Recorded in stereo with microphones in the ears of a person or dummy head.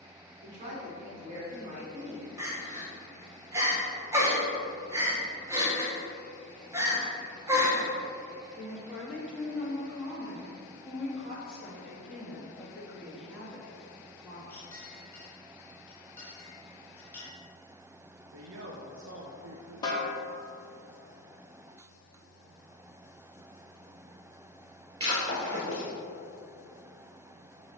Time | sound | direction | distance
0.4 | a woman speaking | 40° right (ahead or behind) | 2 m
2.4 | crying | 15° right (ahead or behind) | 1.1 m
8.6 | a woman speaking | 5° left (ahead or behind) | 2 m
14.5 | a clink | 15° left (ahead or behind) | 2.5 m
18.3 | a man speaking | 65° right (ahead or behind) | 0.7 m
19.8 | a snare drum | 25° left (ahead or behind) | 1.4 m
25.0 | breaking glass | 35° right (ahead or behind) | 2.5 m